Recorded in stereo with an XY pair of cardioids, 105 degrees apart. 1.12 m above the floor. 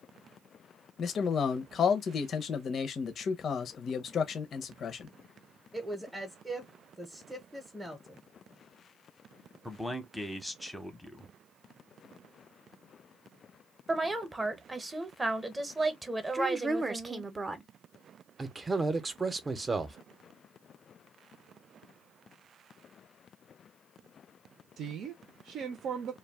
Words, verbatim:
Mister Malone called to the attention of the nation the true cause of the obstruction and suppression. It was as if the stiffness melted. Her blank gaze chilled you. For my own part, I soon found a dislike to it arising Strange rumors came abroad. I cannot express myself. D. She informed the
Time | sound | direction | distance
1.0 | a man speaking | 55° left | 0.6 m
5.7 | a woman speaking | 5° right | 0.8 m
9.7 | a man speaking | 5° left | 0.8 m
13.9 | a woman speaking | 15° right | 0.8 m
16.3 | a woman speaking | 25° right | 0.7 m
18.4 | a man speaking | 25° right | 0.7 m
24.8 | a woman speaking | 65° right | 0.6 m